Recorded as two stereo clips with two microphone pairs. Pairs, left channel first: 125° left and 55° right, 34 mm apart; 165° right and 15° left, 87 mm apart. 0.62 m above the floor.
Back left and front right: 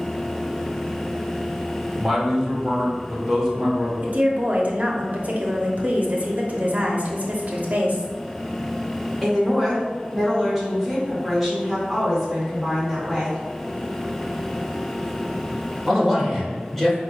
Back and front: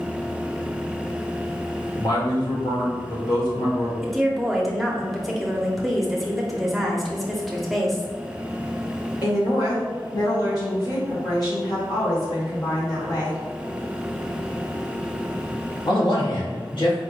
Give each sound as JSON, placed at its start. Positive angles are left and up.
{"t": 2.0, "sound": "a man speaking", "azimuth_deg": -140, "distance_m": 1.6}
{"t": 4.0, "sound": "a woman speaking", "azimuth_deg": -80, "distance_m": 1.0}
{"t": 9.2, "sound": "a woman speaking", "azimuth_deg": -140, "distance_m": 2.0}
{"t": 15.8, "sound": "a man speaking", "azimuth_deg": -150, "distance_m": 1.9}